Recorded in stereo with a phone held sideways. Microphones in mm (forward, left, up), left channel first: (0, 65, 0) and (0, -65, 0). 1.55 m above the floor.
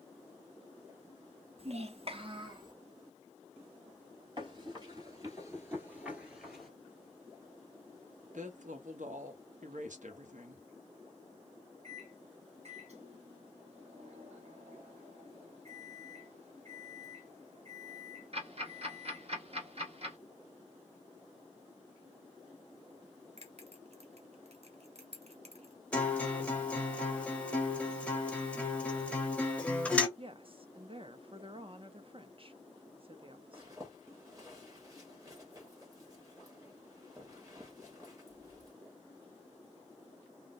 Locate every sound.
1.6 s a child speaking: 50° right (ahead or behind), 0.6 m; by 2.7 s 35° right (ahead or behind), 1.2 m
4.4 s running footsteps: 40° right (ahead or behind), 1.9 m; by 6.7 s centre (ahead or behind), 1.6 m
8.3 s a woman speaking: 75° right (ahead or behind), 0.8 m
11.8 s a microwave: 55° right (ahead or behind), 1.0 m
18.3 s ticking: 50° right (ahead or behind), 0.9 m
23.4 s a bell: 55° right (ahead or behind), 0.7 m
25.9 s a guitar: 10° left (ahead or behind), 0.8 m
30.2 s a woman speaking: 45° right (ahead or behind), 0.5 m
33.5 s a zipper: 25° right (ahead or behind), 1.2 m